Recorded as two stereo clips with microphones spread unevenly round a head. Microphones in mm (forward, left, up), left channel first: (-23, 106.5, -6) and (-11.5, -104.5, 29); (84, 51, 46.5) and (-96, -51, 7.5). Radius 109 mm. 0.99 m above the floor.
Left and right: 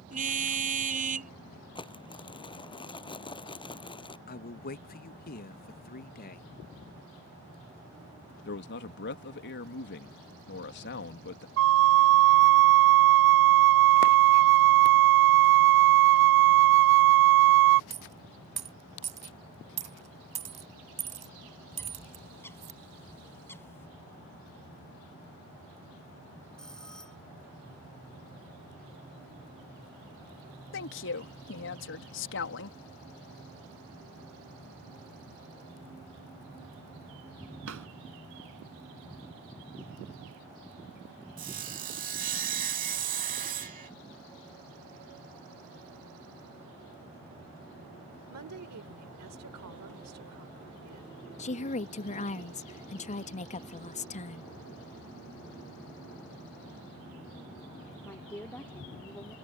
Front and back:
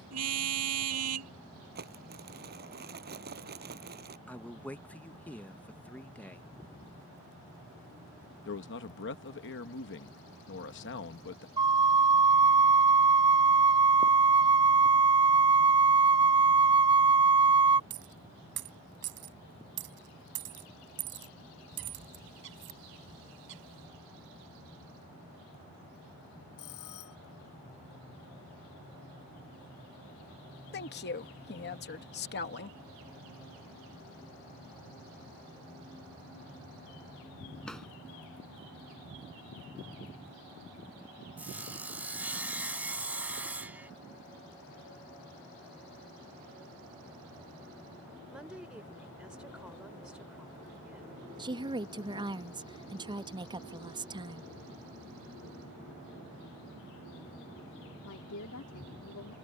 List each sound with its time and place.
0.1 s a car horn: 140° right
1.8 s crumpling: 165° left
4.3 s a man speaking: 120° left
8.4 s a man speaking: 65° left
11.6 s a flute: 75° right
17.9 s a dropped coin: 120° right
21.7 s a bird: 175° left
26.6 s a bell: 5° left
30.7 s a woman speaking: 70° left
37.7 s a drawer: 55° right
41.4 s sawing: 60° right
48.3 s a woman speaking: 65° right
51.4 s a woman speaking: 145° left
58.0 s a woman speaking: 10° left